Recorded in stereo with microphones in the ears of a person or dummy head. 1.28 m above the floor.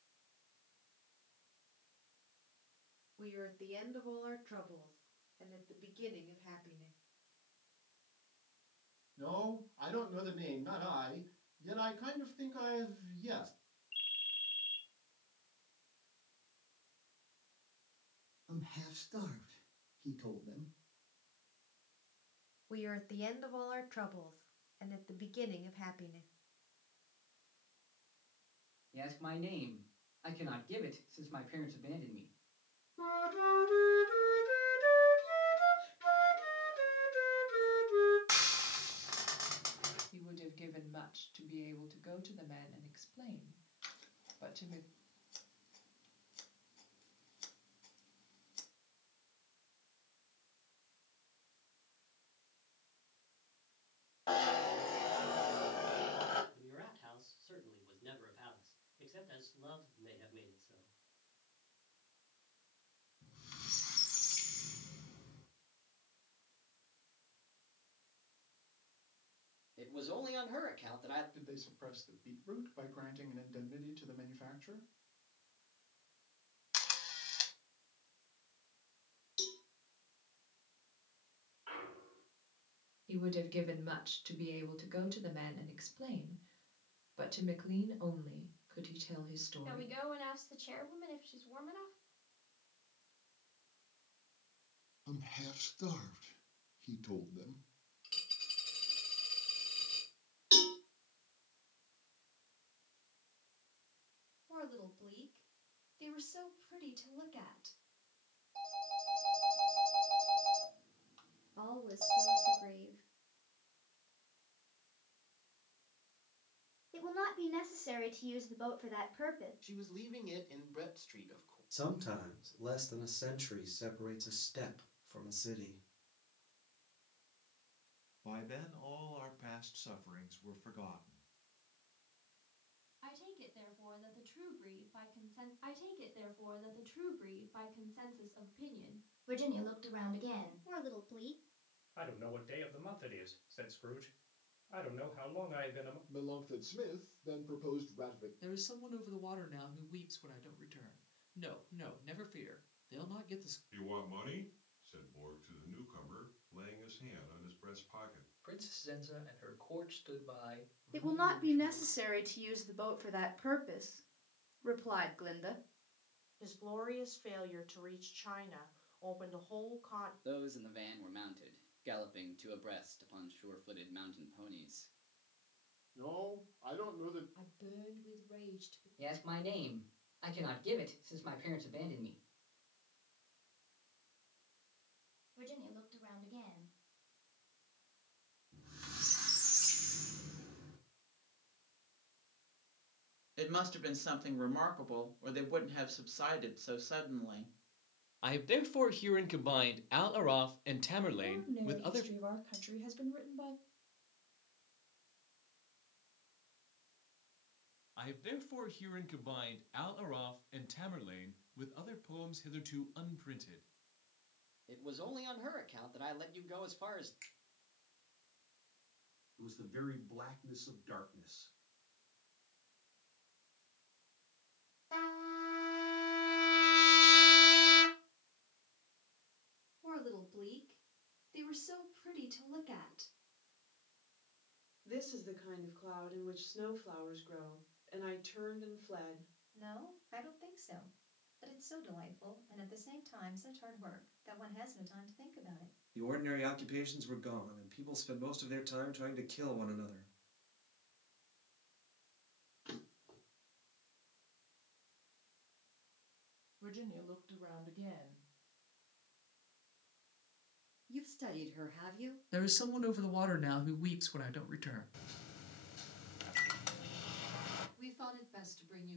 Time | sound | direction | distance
3.2 | a woman speaking | 25° right (ahead or behind) | 1.2 m
9.2 | a man speaking | 60° right (ahead or behind) | 1.6 m
13.9 | a ringtone | 5° left (ahead or behind) | 1.3 m
18.5 | a man speaking | 55° right (ahead or behind) | 1.4 m
22.7 | a woman speaking | 60° left (ahead or behind) | 0.5 m
28.9 | a man speaking | 20° right (ahead or behind) | 1.9 m
33.0 | a flute | 10° left (ahead or behind) | 2.5 m
38.3 | frying | 10° right (ahead or behind) | 0.7 m
40.1 | a woman speaking | 15° left (ahead or behind) | 1.3 m
43.8 | scissors | 25° left (ahead or behind) | 1.3 m
54.3 | a zipper | 20° left (ahead or behind) | 0.8 m
56.5 | a man speaking | 5° right (ahead or behind) | 2.5 m
63.2 | a squeak | 55° left (ahead or behind) | 0.7 m
69.8 | a man speaking | 35° right (ahead or behind) | 1.5 m
71.3 | a man speaking | 5° right (ahead or behind) | 2 m
76.7 | a camera shutter | 75° left (ahead or behind) | 0.5 m
79.4 | a cowbell | 25° left (ahead or behind) | 1.0 m
81.7 | a clunk | 35° right (ahead or behind) | 1.0 m
83.1 | a woman speaking | 65° right (ahead or behind) | 1.4 m
89.7 | a woman speaking | 5° left (ahead or behind) | 2.0 m
95.1 | a man speaking | 35° left (ahead or behind) | 1.0 m
98.0 | a dropped coin | centre (ahead or behind) | 2.5 m
100.5 | a cowbell | 15° right (ahead or behind) | 3 m
104.5 | a woman speaking | 30° right (ahead or behind) | 1.9 m
108.5 | a phone ringing | 40° right (ahead or behind) | 1.2 m
111.6 | a woman speaking | 45° right (ahead or behind) | 0.6 m
116.9 | a woman speaking | centre (ahead or behind) | 0.7 m
119.6 | a man speaking | centre (ahead or behind) | 1.4 m
121.7 | a man speaking | 5° right (ahead or behind) | 1.4 m
128.2 | a man speaking | 35° left (ahead or behind) | 0.7 m
133.0 | a woman speaking | 30° right (ahead or behind) | 2 m
135.6 | a woman speaking | 55° right (ahead or behind) | 1.5 m
139.3 | a woman speaking | 80° right | 1.4 m
140.7 | a woman speaking | 25° left (ahead or behind) | 1.5 m
142.0 | a man speaking | 10° left (ahead or behind) | 1.4 m
146.1 | a man speaking | 15° left (ahead or behind) | 0.9 m
148.4 | a woman speaking | 30° left (ahead or behind) | 1.0 m
153.7 | a man speaking | 20° right (ahead or behind) | 2.5 m
158.4 | a man speaking | 5° right (ahead or behind) | 2.5 m
160.9 | a woman speaking | 15° right (ahead or behind) | 0.8 m
166.4 | a woman speaking | centre (ahead or behind) | 0.9 m
170.2 | a man speaking | 35° right (ahead or behind) | 0.5 m
175.9 | a man speaking | 25° right (ahead or behind) | 0.8 m
177.3 | a woman speaking | 35° left (ahead or behind) | 0.7 m
179.0 | a man speaking | 30° right (ahead or behind) | 1.9 m
185.4 | a woman speaking | 40° right (ahead or behind) | 1.8 m
188.5 | a squeak | 70° right (ahead or behind) | 1.1 m
193.4 | a woman speaking | 65° right (ahead or behind) | 0.9 m
198.2 | a man speaking | 45° left (ahead or behind) | 0.5 m
201.1 | a woman speaking | 45° right (ahead or behind) | 1.0 m
202.5 | cutlery clinking | 20° left (ahead or behind) | 1.1 m
208.0 | a man speaking | 55° left (ahead or behind) | 0.6 m
214.7 | a man speaking | 30° right (ahead or behind) | 0.6 m
217.2 | a finger snap | 40° right (ahead or behind) | 0.7 m
219.4 | a man speaking | 55° right (ahead or behind) | 1.5 m
224.9 | a trumpet | 20° left (ahead or behind) | 1.1 m
229.8 | a woman speaking | 10° right (ahead or behind) | 1.5 m
234.8 | a woman speaking | 15° right (ahead or behind) | 2.5 m
239.5 | a woman speaking | 20° right (ahead or behind) | 2 m
245.9 | a man speaking | 60° right (ahead or behind) | 0.9 m
252.7 | a drawer | 10° right (ahead or behind) | 2 m
256.6 | a woman speaking | 70° right (ahead or behind) | 0.7 m
260.9 | a woman speaking | 35° right (ahead or behind) | 0.6 m
262.3 | a woman speaking | 45° left (ahead or behind) | 0.6 m
264.9 | a microwave | 75° left (ahead or behind) | 0.5 m
267.8 | a woman speaking | 15° right (ahead or behind) | 2.0 m